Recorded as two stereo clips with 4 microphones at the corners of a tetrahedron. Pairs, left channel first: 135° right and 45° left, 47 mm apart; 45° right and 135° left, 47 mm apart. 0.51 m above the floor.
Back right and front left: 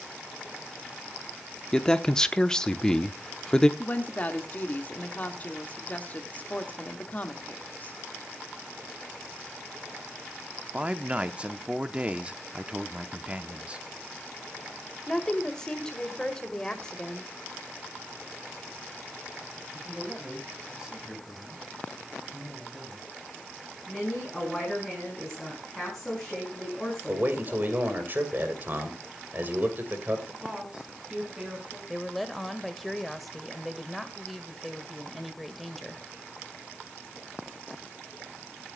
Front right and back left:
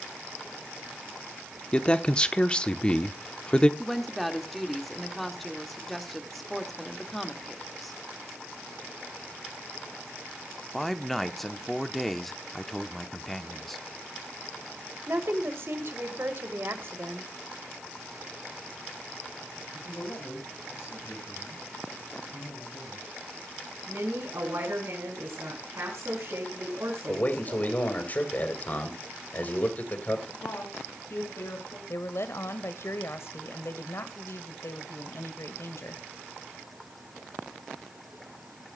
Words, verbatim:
Yet that can scarcely be, for they He went about his duties in the costume of suggested sportsman of the comic pages. Five nights and four days, I told my companions. Nothing that seemed to refer to the accident. Minnie, a whiter hand is not half so shapely or so. But wait until we go on our trip, added Tom, as he looked at the cup. They were led on by curiosity, and they did not believe that they would be in any great danger.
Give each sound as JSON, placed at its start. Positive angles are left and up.
{"t": 1.7, "sound": "a man speaking", "azimuth_deg": -75, "distance_m": 0.8}
{"t": 3.8, "sound": "a woman speaking", "azimuth_deg": -130, "distance_m": 1.4}
{"t": 10.7, "sound": "a man speaking", "azimuth_deg": 30, "distance_m": 0.7}
{"t": 15.1, "sound": "a woman speaking", "azimuth_deg": 150, "distance_m": 2.5}
{"t": 19.7, "sound": "a man speaking", "azimuth_deg": -30, "distance_m": 4.5}
{"t": 23.9, "sound": "a woman speaking", "azimuth_deg": 145, "distance_m": 5.0}
{"t": 27.1, "sound": "a man speaking", "azimuth_deg": 5, "distance_m": 2.5}
{"t": 30.4, "sound": "a woman speaking", "azimuth_deg": -25, "distance_m": 5.0}
{"t": 31.9, "sound": "a woman speaking", "azimuth_deg": -45, "distance_m": 1.7}